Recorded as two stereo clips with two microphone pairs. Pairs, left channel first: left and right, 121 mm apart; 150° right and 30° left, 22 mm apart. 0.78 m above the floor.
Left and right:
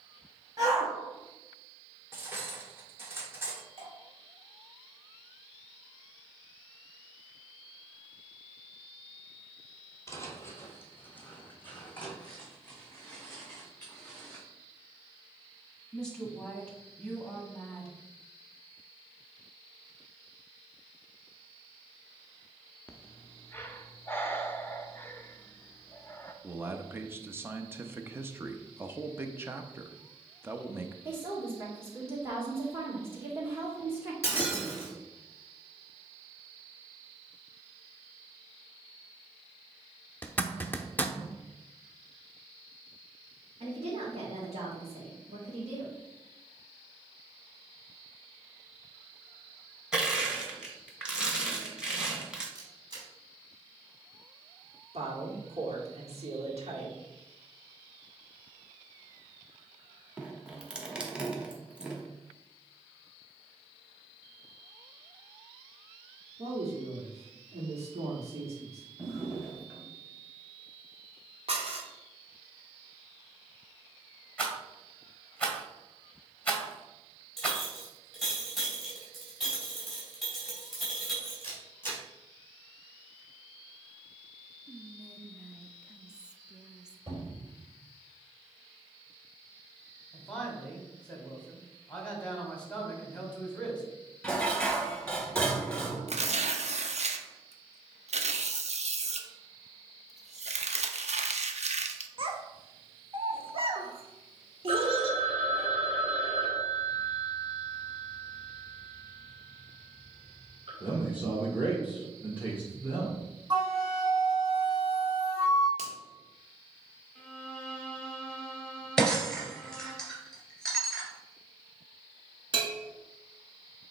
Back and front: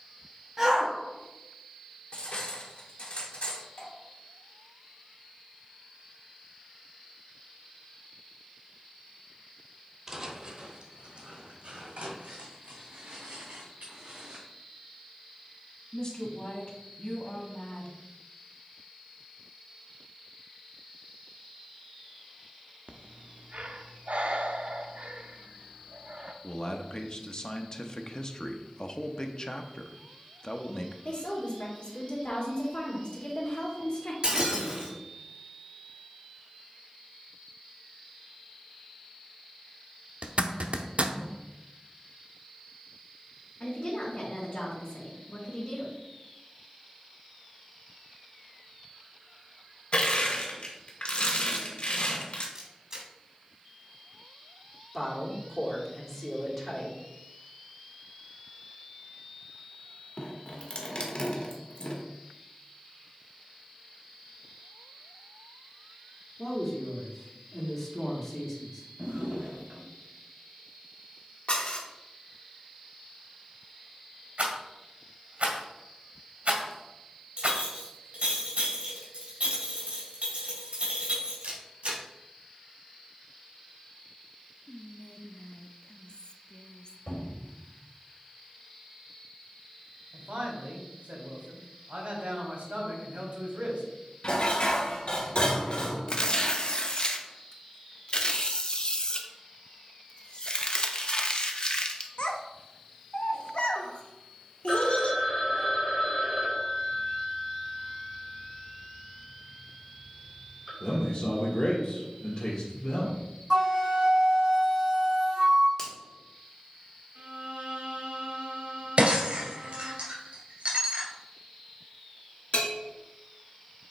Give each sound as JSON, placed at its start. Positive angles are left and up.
{"t": 0.6, "sound": "a shout", "azimuth_deg": -35, "distance_m": 1.3}
{"t": 2.1, "sound": "cutlery clinking", "azimuth_deg": -160, "distance_m": 1.8}
{"t": 3.8, "sound": "dripping", "azimuth_deg": -120, "distance_m": 2.5}
{"t": 10.1, "sound": "footsteps", "azimuth_deg": 65, "distance_m": 0.8}
{"t": 15.9, "sound": "a woman speaking", "azimuth_deg": 175, "distance_m": 1.6}
{"t": 22.9, "sound": "breathing", "azimuth_deg": 20, "distance_m": 0.6}
{"t": 26.4, "sound": "a man speaking", "azimuth_deg": -150, "distance_m": 0.6}
{"t": 31.1, "sound": "a woman speaking", "azimuth_deg": -155, "distance_m": 2.0}
{"t": 34.2, "sound": "breaking glass", "azimuth_deg": -20, "distance_m": 3.0}
{"t": 40.2, "sound": "a zipper", "azimuth_deg": 20, "distance_m": 0.7}
{"t": 43.6, "sound": "a woman speaking", "azimuth_deg": -120, "distance_m": 2.0}
{"t": 49.9, "sound": "crushing", "azimuth_deg": -170, "distance_m": 1.9}
{"t": 52.5, "sound": "a camera shutter", "azimuth_deg": -35, "distance_m": 2.5}
{"t": 54.9, "sound": "a woman speaking", "azimuth_deg": -70, "distance_m": 1.9}
{"t": 60.2, "sound": "dripping", "azimuth_deg": -170, "distance_m": 1.2}
{"t": 66.4, "sound": "a man speaking", "azimuth_deg": -70, "distance_m": 1.8}
{"t": 69.0, "sound": "a drawer", "azimuth_deg": 5, "distance_m": 2.0}
{"t": 71.5, "sound": "dishes clattering", "azimuth_deg": -120, "distance_m": 1.3}
{"t": 74.4, "sound": "a rattle", "azimuth_deg": 15, "distance_m": 1.8}
{"t": 77.4, "sound": "a clink", "azimuth_deg": 0, "distance_m": 3.0}
{"t": 81.4, "sound": "a camera shutter", "azimuth_deg": 20, "distance_m": 3.5}
{"t": 84.7, "sound": "whispering", "azimuth_deg": -170, "distance_m": 0.6}
{"t": 87.1, "sound": "a cupboard door", "azimuth_deg": -130, "distance_m": 3.0}
{"t": 90.1, "sound": "a man speaking", "azimuth_deg": 10, "distance_m": 2.0}
{"t": 94.2, "sound": "dishes clattering", "azimuth_deg": 170, "distance_m": 2.0}
{"t": 96.1, "sound": "tearing paper", "azimuth_deg": -105, "distance_m": 0.7}
{"t": 102.2, "sound": "a child speaking", "azimuth_deg": -125, "distance_m": 1.2}
{"t": 104.7, "sound": "a phone ringing", "azimuth_deg": -55, "distance_m": 2.0}
{"t": 110.8, "sound": "a man speaking", "azimuth_deg": -165, "distance_m": 1.5}
{"t": 113.5, "sound": "a flute", "azimuth_deg": -40, "distance_m": 2.0}
{"t": 115.8, "sound": "a finger snap", "azimuth_deg": -90, "distance_m": 1.7}
{"t": 117.2, "sound": "a violin", "azimuth_deg": 10, "distance_m": 1.1}
{"t": 119.0, "sound": "breaking glass", "azimuth_deg": 10, "distance_m": 2.5}
{"t": 122.5, "sound": "a bell", "azimuth_deg": -130, "distance_m": 2.0}